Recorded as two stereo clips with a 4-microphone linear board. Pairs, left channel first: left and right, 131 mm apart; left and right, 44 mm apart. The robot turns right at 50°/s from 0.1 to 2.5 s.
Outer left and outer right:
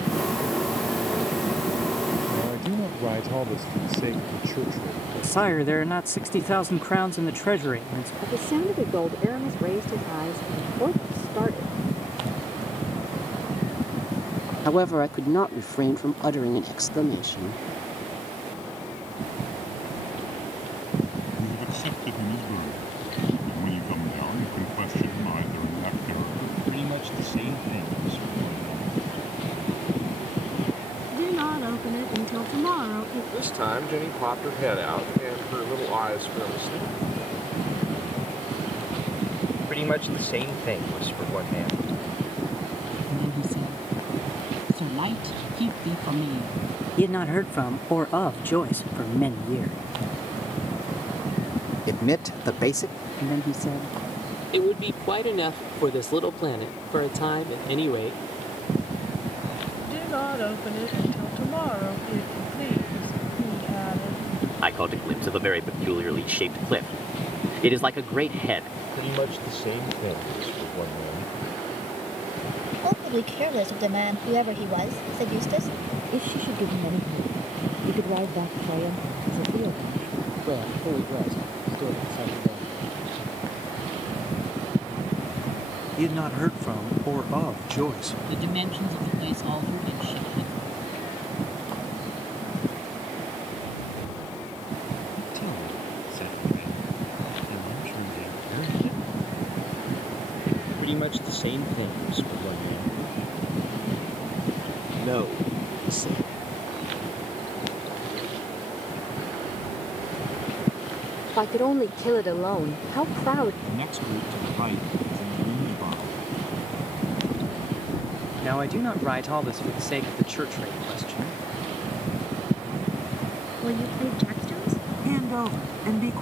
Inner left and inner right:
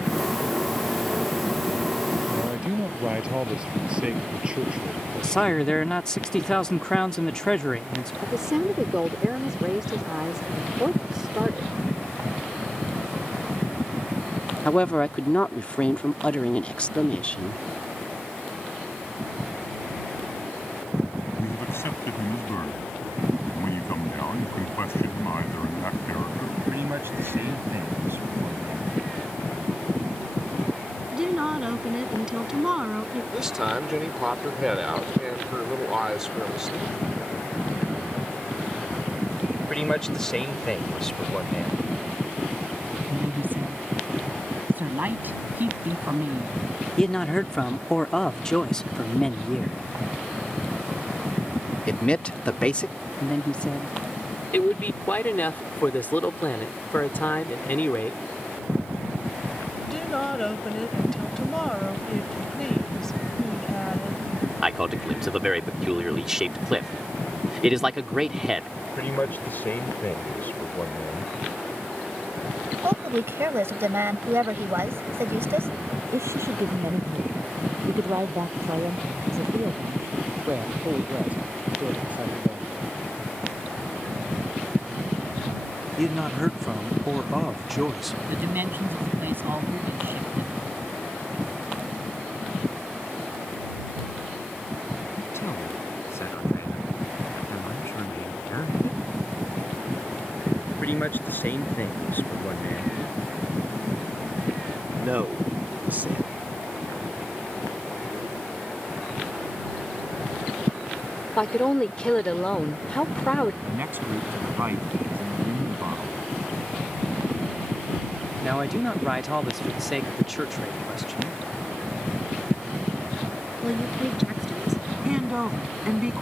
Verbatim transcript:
I do not write all this from fake church. Sire, there are not sixty thousand crowns in the treasury. At the sound of the gold, Aramis raised his eyes and Porthos started. However, I could not refrain from uttering an exclamation. You've accepted a new birth. When you come down, you can question my learning that character pretty much the same things. Do not open it until tomorrow. This time, Jenny popped her head out and her little eyes fell asleep. Pretty much the same thing, whispered one man. He had not heard from or of Joyce for many years. Admit the basic? And then he said, it would be quite enough for this little planet, for a time at any rate. Do not open it until tomorrow, if you please, he added. I caught a glimpse of a very peculiarly shaped cliff. It is like a great head. Pretty much the same thing as one man. Awfully careless of the man, whoever he was, said Eustace. If she should give him any pain, he could ride back triumphant as a real man, where full dress stood outside the door. He had not heard from or of Joyce. The dimensions of the place all moved. Tell me, Zachary, pretty much the same things for one man. No. If I could only kill it alone, how proud. Next week, fight in the bottle. Now, I do not write all this for the sake of the church rate question. Will you pay Jackstones? Hand over and be quick.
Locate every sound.
2.3 s a man speaking: 15° right (ahead or behind); by 5.8 s 25° right (ahead or behind)
5.2 s a man speaking: 20° left (ahead or behind)
8.2 s a woman speaking: 15° right (ahead or behind)
14.7 s a woman speaking: 25° left (ahead or behind)
21.3 s a man speaking: 70° left (ahead or behind)
26.7 s a man speaking: 65° right (ahead or behind)
31.1 s a woman speaking: 15° right (ahead or behind)
33.3 s a man speaking: 15° right (ahead or behind)
39.7 s a man speaking: 15° left (ahead or behind)
43.1 s a woman speaking: 45° right (ahead or behind)
47.0 s a man speaking: 15° left (ahead or behind)
51.9 s a man speaking: 25° left (ahead or behind)
53.2 s a woman speaking: 25° left (ahead or behind)
54.5 s a man speaking: 45° left (ahead or behind)
59.8 s a woman speaking: 10° left (ahead or behind)
64.6 s a man speaking: 10° right (ahead or behind)
69.0 s a man speaking: 50° left (ahead or behind)
72.8 s a woman speaking: 65° right (ahead or behind)
76.1 s a woman speaking: 85° right
80.5 s a man speaking: 35° right (ahead or behind)
86.0 s a man speaking: 5° right (ahead or behind)
88.3 s a man speaking: 55° right (ahead or behind)
95.2 s a man speaking: 75° left (ahead or behind)
100.8 s a man speaking: 45° left (ahead or behind)
104.9 s a man speaking: 40° right (ahead or behind)
111.4 s a woman speaking: 25° left (ahead or behind)
113.6 s a man speaking: 50° right (ahead or behind)
118.4 s a man speaking: 5° right (ahead or behind)
123.6 s a woman speaking: 5° right (ahead or behind)
125.0 s a woman speaking: 20° right (ahead or behind)